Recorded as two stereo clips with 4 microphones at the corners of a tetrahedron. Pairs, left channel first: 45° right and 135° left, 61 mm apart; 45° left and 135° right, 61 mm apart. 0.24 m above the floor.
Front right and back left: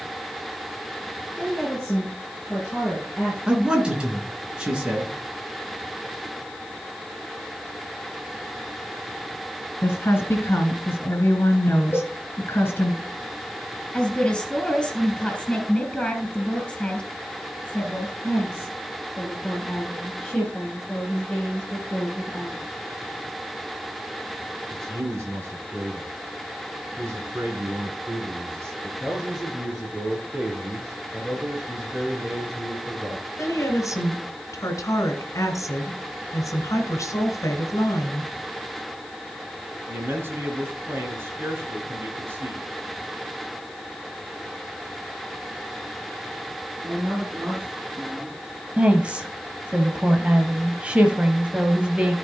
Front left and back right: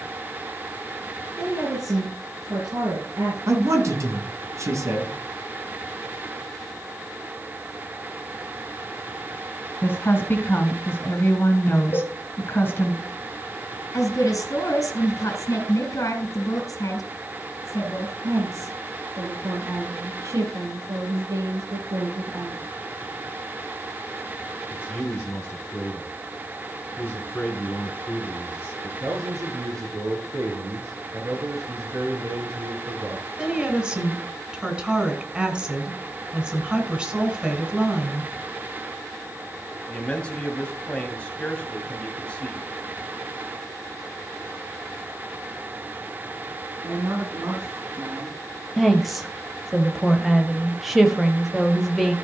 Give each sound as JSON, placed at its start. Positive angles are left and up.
{"t": 1.4, "sound": "a woman speaking", "azimuth_deg": -120, "distance_m": 6.0}
{"t": 3.5, "sound": "a man speaking", "azimuth_deg": -150, "distance_m": 3.0}
{"t": 9.8, "sound": "a woman speaking", "azimuth_deg": 0, "distance_m": 2.5}
{"t": 11.9, "sound": "a cowbell", "azimuth_deg": 15, "distance_m": 1.6}
{"t": 13.9, "sound": "a woman speaking", "azimuth_deg": 25, "distance_m": 3.5}
{"t": 18.2, "sound": "a woman speaking", "azimuth_deg": -120, "distance_m": 7.5}
{"t": 24.7, "sound": "a man speaking", "azimuth_deg": 95, "distance_m": 2.0}
{"t": 29.0, "sound": "a man speaking", "azimuth_deg": -135, "distance_m": 3.0}
{"t": 33.4, "sound": "a woman speaking", "azimuth_deg": -60, "distance_m": 2.5}
{"t": 39.9, "sound": "a man speaking", "azimuth_deg": 110, "distance_m": 2.5}
{"t": 46.8, "sound": "a woman speaking", "azimuth_deg": -160, "distance_m": 3.0}
{"t": 48.8, "sound": "a woman speaking", "azimuth_deg": 140, "distance_m": 1.0}